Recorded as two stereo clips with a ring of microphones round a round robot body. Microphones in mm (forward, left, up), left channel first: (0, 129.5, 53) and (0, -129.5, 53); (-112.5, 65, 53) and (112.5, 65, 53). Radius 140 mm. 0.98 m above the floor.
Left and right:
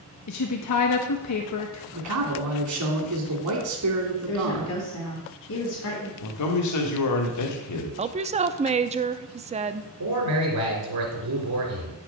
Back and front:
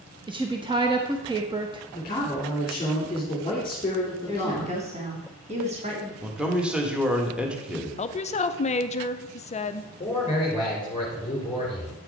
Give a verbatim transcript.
It should be tied up with paper. A cowbell I have shown is the white spirit of the There's dawn. There's no ghost sound. He was frightened. Montgomery says you are uneducated. Help yourself, Major, he said. Four merry wags were at the Blue Boar Inn.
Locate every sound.
0.3 s a woman speaking: 70° left, 1.0 m
1.9 s a man speaking: 110° right, 3 m
4.3 s a woman speaking: 60° left, 3 m
6.2 s a man speaking: 85° left, 1.4 m
8.0 s a woman speaking: 140° right, 0.5 m
10.0 s a man speaking: 110° right, 3 m